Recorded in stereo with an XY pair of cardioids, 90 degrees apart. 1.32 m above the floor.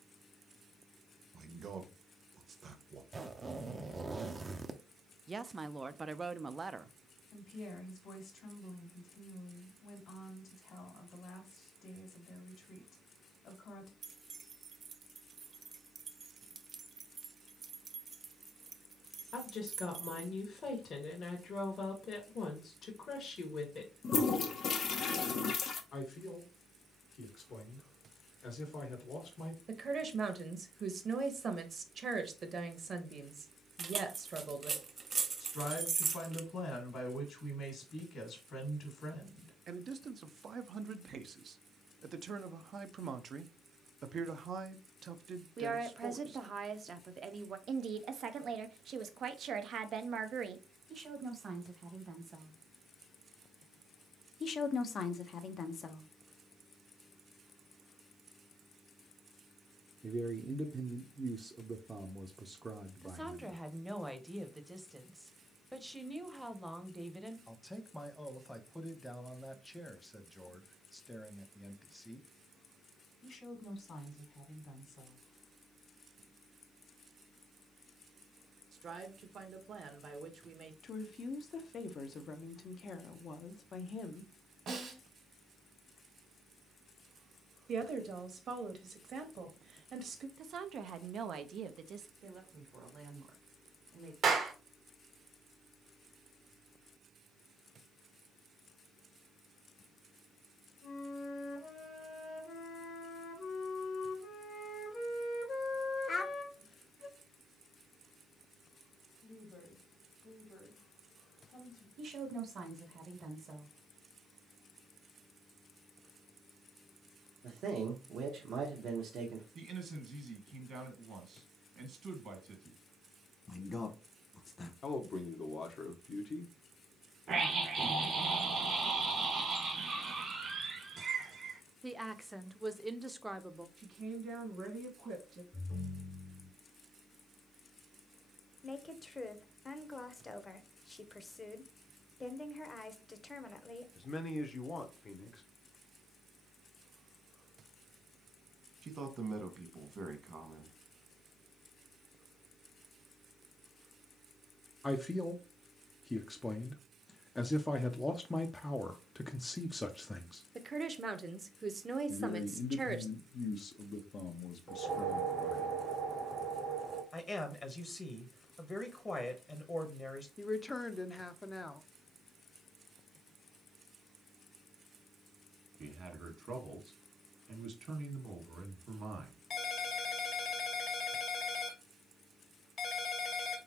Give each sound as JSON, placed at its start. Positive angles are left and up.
{"t": 1.3, "sound": "a man speaking", "azimuth_deg": -50, "distance_m": 1.1}
{"t": 3.1, "sound": "a zipper", "azimuth_deg": -30, "distance_m": 0.6}
{"t": 5.3, "sound": "a woman speaking", "azimuth_deg": -30, "distance_m": 0.5}
{"t": 7.3, "sound": "a woman speaking", "azimuth_deg": 70, "distance_m": 1.8}
{"t": 14.0, "sound": "keys jangling", "azimuth_deg": -55, "distance_m": 0.6}
{"t": 19.3, "sound": "a woman speaking", "azimuth_deg": 60, "distance_m": 1.4}
{"t": 24.0, "sound": "a toilet flushing", "azimuth_deg": 70, "distance_m": 0.9}
{"t": 25.9, "sound": "a man speaking", "azimuth_deg": 65, "distance_m": 1.6}
{"t": 29.7, "sound": "a woman speaking", "azimuth_deg": -55, "distance_m": 1.2}
{"t": 33.8, "sound": "keys jangling", "azimuth_deg": -45, "distance_m": 0.6}
{"t": 35.4, "sound": "a man speaking", "azimuth_deg": 60, "distance_m": 1.8}
{"t": 39.7, "sound": "a man speaking", "azimuth_deg": -60, "distance_m": 0.7}
{"t": 45.6, "sound": "a woman speaking", "azimuth_deg": -55, "distance_m": 0.8}
{"t": 47.7, "sound": "a woman speaking", "azimuth_deg": -70, "distance_m": 0.7}
{"t": 50.9, "sound": "a woman speaking", "azimuth_deg": -50, "distance_m": 1.3}
{"t": 54.4, "sound": "a woman speaking", "azimuth_deg": 60, "distance_m": 0.9}
{"t": 60.0, "sound": "a man speaking", "azimuth_deg": -25, "distance_m": 0.7}
{"t": 63.0, "sound": "a woman speaking", "azimuth_deg": -5, "distance_m": 0.9}
{"t": 67.5, "sound": "a man speaking", "azimuth_deg": 10, "distance_m": 1.0}
{"t": 73.2, "sound": "a woman speaking", "azimuth_deg": 55, "distance_m": 1.7}
{"t": 78.7, "sound": "a man speaking", "azimuth_deg": -60, "distance_m": 1.2}
{"t": 80.8, "sound": "a woman speaking", "azimuth_deg": 55, "distance_m": 0.8}
{"t": 84.7, "sound": "a snare drum", "azimuth_deg": -65, "distance_m": 1.8}
{"t": 87.7, "sound": "a woman speaking", "azimuth_deg": -60, "distance_m": 1.4}
{"t": 90.4, "sound": "a woman speaking", "azimuth_deg": -70, "distance_m": 0.6}
{"t": 92.2, "sound": "a woman speaking", "azimuth_deg": -65, "distance_m": 1.3}
{"t": 94.2, "sound": "a clap", "azimuth_deg": -65, "distance_m": 1.2}
{"t": 100.8, "sound": "a flute", "azimuth_deg": 60, "distance_m": 1.5}
{"t": 106.1, "sound": "a child speaking", "azimuth_deg": 35, "distance_m": 0.7}
{"t": 109.2, "sound": "a woman speaking", "azimuth_deg": 60, "distance_m": 1.7}
{"t": 112.0, "sound": "a woman speaking", "azimuth_deg": -60, "distance_m": 1.4}
{"t": 117.4, "sound": "a man speaking", "azimuth_deg": -70, "distance_m": 1.1}
{"t": 119.5, "sound": "a man speaking", "azimuth_deg": -65, "distance_m": 1.8}
{"t": 123.5, "sound": "a man speaking", "azimuth_deg": 35, "distance_m": 1.3}
{"t": 124.8, "sound": "a man speaking", "azimuth_deg": 55, "distance_m": 1.1}
{"t": 127.3, "sound": "a scream", "azimuth_deg": -60, "distance_m": 1.7}
{"t": 131.8, "sound": "a woman speaking", "azimuth_deg": -10, "distance_m": 0.7}
{"t": 133.8, "sound": "a woman speaking", "azimuth_deg": -55, "distance_m": 1.4}
{"t": 135.5, "sound": "a ringtone", "azimuth_deg": 55, "distance_m": 1.9}
{"t": 138.6, "sound": "a woman speaking", "azimuth_deg": 30, "distance_m": 0.9}
{"t": 143.9, "sound": "a man speaking", "azimuth_deg": 40, "distance_m": 0.9}
{"t": 148.8, "sound": "a man speaking", "azimuth_deg": -50, "distance_m": 1.4}
{"t": 154.8, "sound": "a man speaking", "azimuth_deg": 20, "distance_m": 0.6}
{"t": 160.6, "sound": "a woman speaking", "azimuth_deg": -35, "distance_m": 0.9}
{"t": 162.1, "sound": "a man speaking", "azimuth_deg": 65, "distance_m": 0.8}
{"t": 164.7, "sound": "a whoosh", "azimuth_deg": -70, "distance_m": 1.6}
{"t": 167.1, "sound": "a man speaking", "azimuth_deg": 30, "distance_m": 1.0}
{"t": 170.4, "sound": "a woman speaking", "azimuth_deg": 25, "distance_m": 0.7}
{"t": 175.8, "sound": "a man speaking", "azimuth_deg": -55, "distance_m": 1.6}
{"t": 179.5, "sound": "a ringtone", "azimuth_deg": 65, "distance_m": 1.7}